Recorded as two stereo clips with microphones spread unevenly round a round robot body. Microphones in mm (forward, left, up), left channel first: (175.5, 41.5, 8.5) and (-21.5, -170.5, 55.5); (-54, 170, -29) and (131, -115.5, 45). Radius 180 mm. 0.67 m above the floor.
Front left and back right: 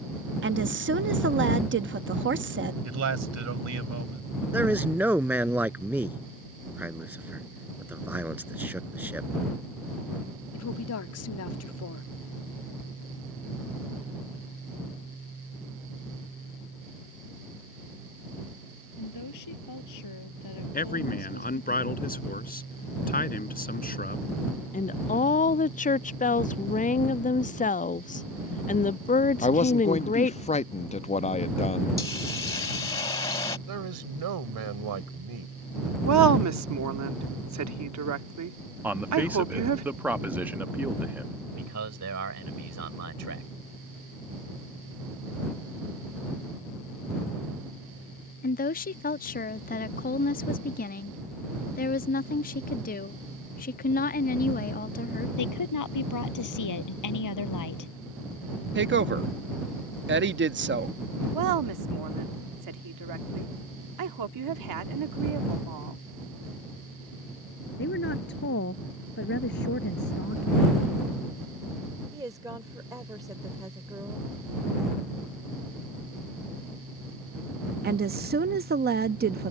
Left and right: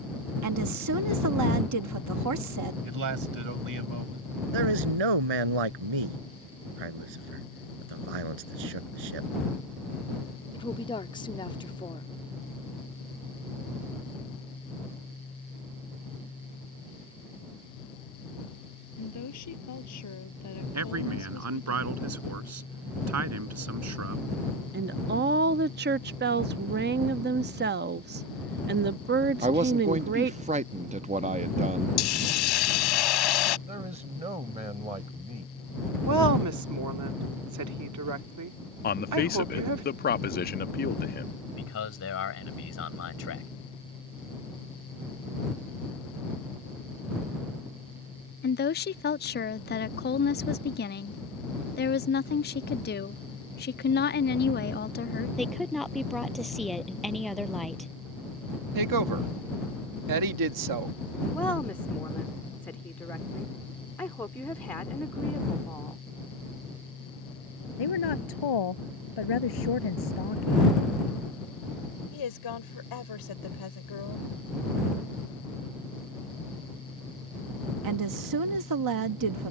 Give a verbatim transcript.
And as soon as the lad did what the horse said... It lasted only a moment. There is no man like me, cried Lucifer, with a violence that shook the ship. It will be dark soon after four. And though she felt sure that it every man unbridled his horse, tied him to some shrub. And all the church bells rang of themselves, and the birds I wasn't came in going great... to be frightened at what I had done. There is no man like me. Well, Miss Morland, said he directly. On the face of it, have... the proposition appealed to him. Because there are enemies on my track. And though she felt sure that a coldness was beginning, there was nothing she could do. She could not in any way alter her. They could not be brought to see it in any other light. Take over. Betty did so. Well, Miss Morland, said he directly, I hope you have had an agreeable ball. They were not tall, but rather short and stocky. He is gone forever, said the peasant girl. And as soon as the lad did what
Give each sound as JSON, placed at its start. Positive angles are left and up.
{"t": 0.4, "sound": "a woman speaking", "azimuth_deg": -90}
{"t": 2.8, "sound": "a man speaking", "azimuth_deg": -100}
{"t": 4.5, "sound": "a man speaking", "azimuth_deg": -50}
{"t": 10.5, "sound": "a woman speaking", "azimuth_deg": 55}
{"t": 19.0, "sound": "a woman speaking", "azimuth_deg": 80}
{"t": 20.7, "sound": "a man speaking", "azimuth_deg": -15}
{"t": 24.7, "sound": "a woman speaking", "azimuth_deg": 5}
{"t": 29.4, "sound": "a man speaking", "azimuth_deg": 20}
{"t": 32.0, "sound": "a hiss", "azimuth_deg": 125}
{"t": 33.7, "sound": "a man speaking", "azimuth_deg": -130}
{"t": 36.0, "sound": "a woman speaking", "azimuth_deg": -105}
{"t": 38.8, "sound": "a man speaking", "azimuth_deg": 135}
{"t": 41.5, "sound": "a man speaking", "azimuth_deg": 175}
{"t": 48.4, "sound": "a woman speaking", "azimuth_deg": 85}
{"t": 55.4, "sound": "a woman speaking", "azimuth_deg": 35}
{"t": 58.8, "sound": "a woman speaking", "azimuth_deg": -85}
{"t": 61.3, "sound": "a woman speaking", "azimuth_deg": -155}
{"t": 67.8, "sound": "a woman speaking", "azimuth_deg": 110}
{"t": 72.1, "sound": "a woman speaking", "azimuth_deg": 145}
{"t": 77.8, "sound": "a woman speaking", "azimuth_deg": -75}